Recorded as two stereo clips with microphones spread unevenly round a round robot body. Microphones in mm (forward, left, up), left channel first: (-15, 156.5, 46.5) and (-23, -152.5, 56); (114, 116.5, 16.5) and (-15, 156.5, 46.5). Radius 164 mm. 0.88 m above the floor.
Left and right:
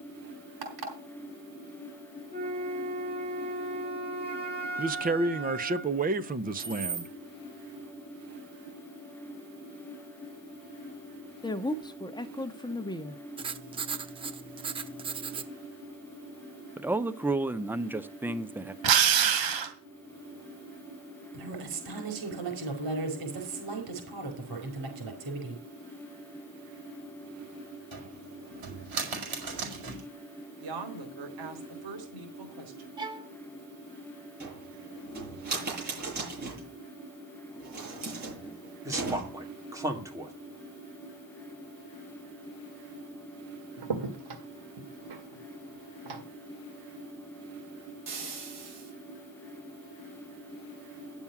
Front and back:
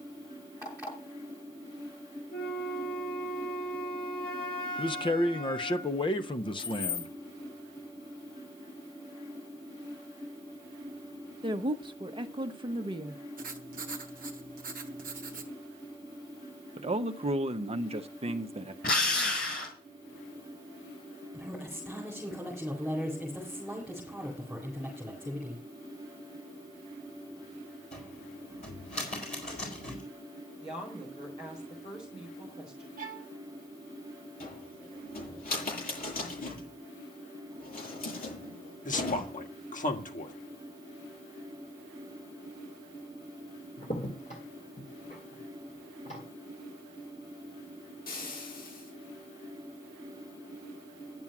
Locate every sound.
0.6 s an alarm clock: 100° right, 5.5 m
2.3 s a flute: 20° right, 4 m
4.8 s a man speaking: 35° right, 1.0 m
6.6 s keys jangling: 30° right, 10 m
11.4 s a woman speaking: 140° left, 0.9 m
13.4 s writing: 165° right, 0.8 m
16.8 s a man speaking: 175° right, 0.7 m
18.8 s a drill: 65° right, 2 m
21.3 s a woman speaking: 105° right, 5.5 m
27.9 s a cupboard door: 75° right, 6 m
30.6 s a woman speaking: 90° right, 4 m
33.0 s a violin: 165° right, 1.1 m
34.4 s a cupboard door: 30° right, 9.5 m
38.9 s a man speaking: 10° right, 2.5 m
43.8 s a crack: 80° right, 2.0 m
48.1 s frying: 40° right, 6 m